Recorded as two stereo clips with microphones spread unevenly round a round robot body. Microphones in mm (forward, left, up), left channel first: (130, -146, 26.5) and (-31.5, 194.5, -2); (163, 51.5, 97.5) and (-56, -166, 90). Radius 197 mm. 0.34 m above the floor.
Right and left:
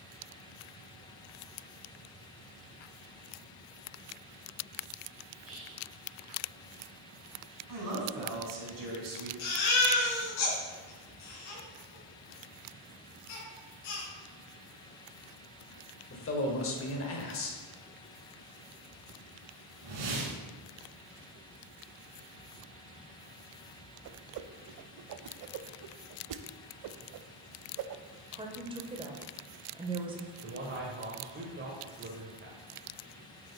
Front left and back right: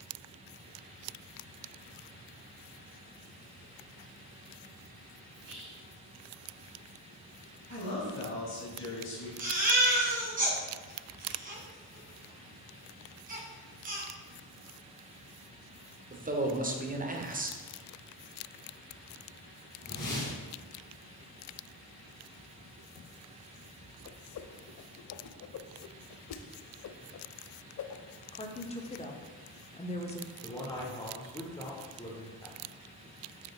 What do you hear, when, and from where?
5.3 s whispering: 170° left, 4 m
7.7 s a man speaking: 95° left, 3 m
9.4 s a baby crying: 75° right, 3 m
16.1 s a man speaking: 95° right, 1.5 m
19.8 s a whoosh: 105° left, 2.5 m
24.1 s a whoosh: 80° left, 0.5 m
28.3 s a woman speaking: 75° left, 1.1 m
30.4 s a man speaking: 110° left, 1.5 m